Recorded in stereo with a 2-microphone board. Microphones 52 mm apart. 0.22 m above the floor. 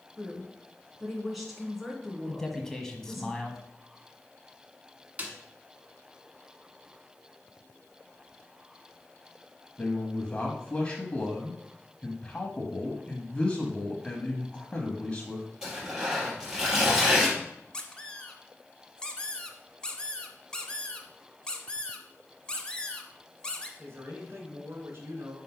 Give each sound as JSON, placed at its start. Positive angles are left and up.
{"t": 0.2, "sound": "a woman speaking", "side_deg": 0, "distance_m": 2.0}
{"t": 2.3, "sound": "a man speaking", "side_deg": 10, "distance_m": 1.2}
{"t": 5.2, "sound": "a snare drum", "side_deg": -35, "distance_m": 1.2}
{"t": 9.8, "sound": "a man speaking", "side_deg": 20, "distance_m": 1.0}
{"t": 15.6, "sound": "tearing paper", "side_deg": -10, "distance_m": 3.5}
{"t": 17.7, "sound": "a squeak", "side_deg": 15, "distance_m": 0.9}
{"t": 23.8, "sound": "a man speaking", "side_deg": -45, "distance_m": 2.5}